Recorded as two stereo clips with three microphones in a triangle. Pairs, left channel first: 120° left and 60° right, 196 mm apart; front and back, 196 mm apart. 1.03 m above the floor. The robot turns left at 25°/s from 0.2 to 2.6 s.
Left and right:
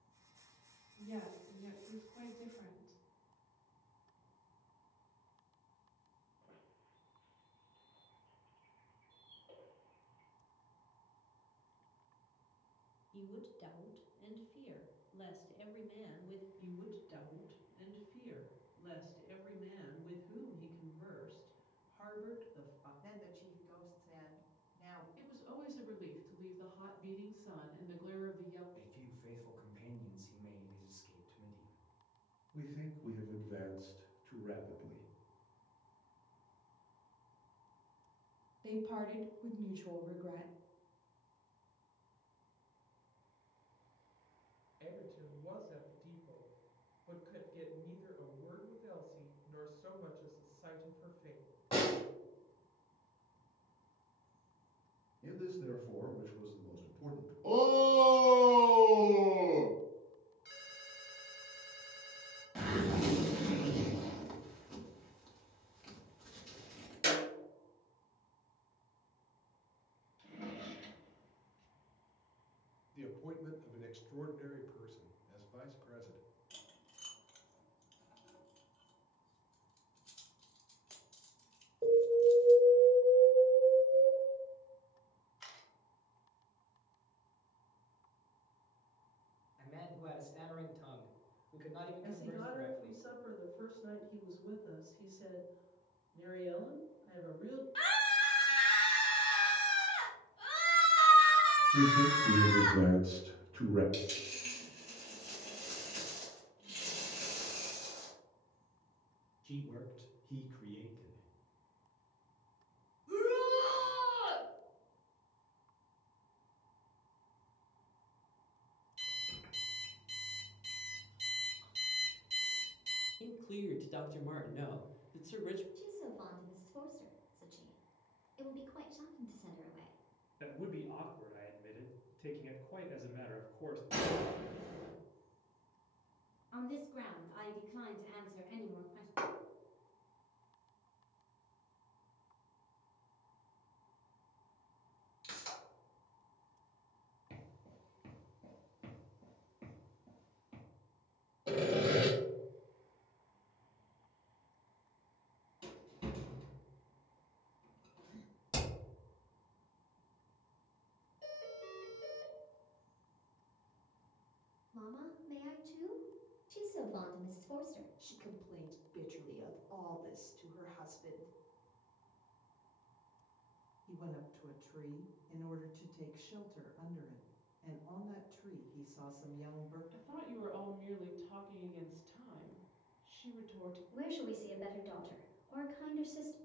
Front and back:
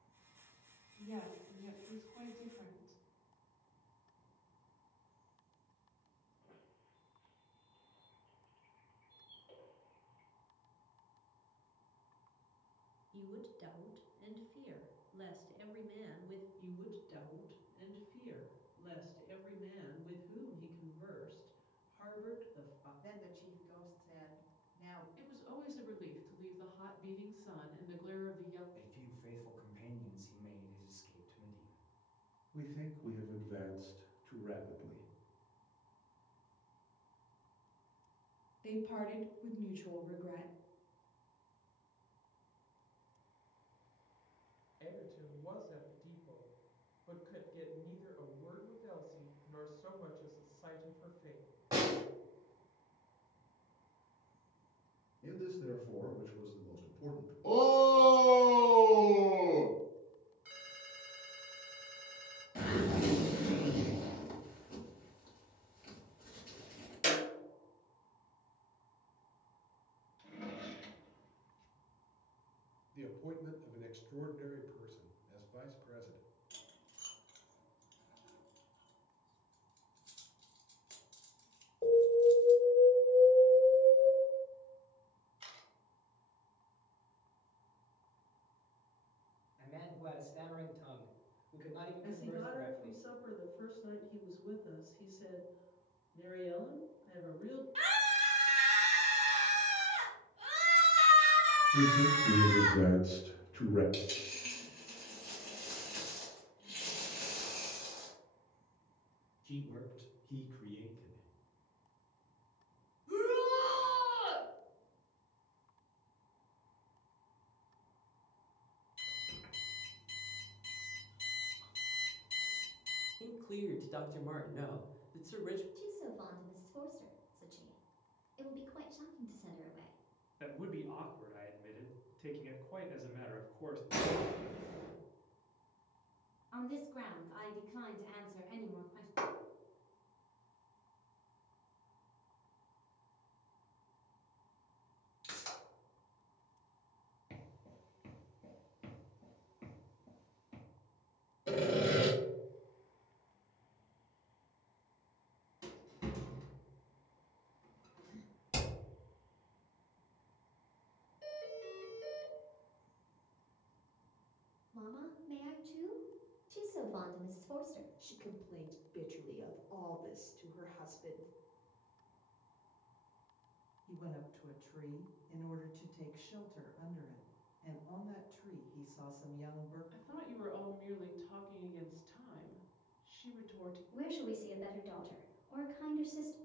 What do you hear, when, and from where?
1.0 s a woman speaking: 90° left, 1.8 m; by 3.0 s 50° left, 1.8 m
6.4 s a squeak: 10° left, 1.1 m
13.1 s a woman speaking: 175° left, 0.5 m
16.6 s a woman speaking: 40° left, 1.5 m
23.0 s a woman speaking: 20° left, 0.9 m
25.2 s a woman speaking: 15° right, 0.8 m
28.7 s a man speaking: 55° left, 1.7 m
32.5 s a man speaking: 25° right, 1.2 m
38.6 s a woman speaking: straight ahead, 0.6 m
44.8 s a woman speaking: 70° right, 0.8 m
51.7 s a snare drum: 130° left, 0.8 m
55.2 s a man speaking: 35° left, 1.2 m
57.4 s a shout: 20° right, 0.9 m
60.5 s a ringtone: 100° left, 0.8 m
62.5 s a zipper: 30° left, 1.1 m
67.0 s a clap: 40° right, 0.8 m
70.2 s a drawer: 5° right, 1.1 m
72.9 s a man speaking: 150° right, 0.6 m
76.5 s cutlery clinking: 155° right, 0.6 m
81.8 s an alarm: 5° right, 1.7 m
85.4 s a camera shutter: 150° right, 0.8 m
89.6 s a man speaking: 30° left, 1.1 m
92.0 s a woman speaking: 40° left, 1.9 m
97.8 s a scream: 160° left, 0.8 m
101.7 s a man speaking: straight ahead, 1.0 m
103.9 s a dropped coin: 15° right, 1.1 m
109.4 s a man speaking: 35° left, 0.7 m
113.1 s a shout: 30° right, 1.7 m
119.0 s an alarm clock: 5° right, 1.5 m
123.2 s a man speaking: 75° left, 0.5 m
125.8 s a woman speaking: 135° right, 0.7 m
130.4 s a man speaking: 95° left, 1.0 m
133.9 s a gunshot: 10° right, 1.4 m
136.5 s a woman speaking: 70° left, 1.9 m
139.2 s a clap: 20° left, 1.1 m
145.2 s a pop: 15° right, 1.5 m
147.3 s footsteps: 45° right, 1.1 m; by 150.7 s 25° left, 2 m
151.5 s sawing: 5° left, 1.3 m
155.6 s a rattle: 110° right, 0.7 m
158.5 s hammering: 50° left, 1.3 m
161.2 s a doorbell: 15° right, 1.2 m
164.7 s a woman speaking: 125° right, 0.7 m
166.5 s a woman speaking: 110° left, 0.7 m
168.0 s a woman speaking: 35° left, 1.9 m
173.9 s a woman speaking: 10° left, 1.2 m
179.9 s a woman speaking: straight ahead, 0.8 m
183.9 s a woman speaking: 45° left, 1.9 m